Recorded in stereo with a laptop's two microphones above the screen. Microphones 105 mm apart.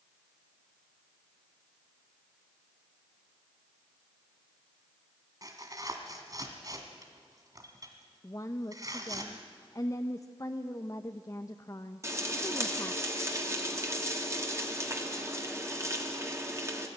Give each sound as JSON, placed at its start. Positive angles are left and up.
{"t": 5.4, "sound": "tearing paper", "side_deg": -35, "distance_m": 1.7}
{"t": 8.2, "sound": "a woman speaking", "side_deg": 30, "distance_m": 0.8}
{"t": 12.0, "sound": "frying", "side_deg": -30, "distance_m": 2.5}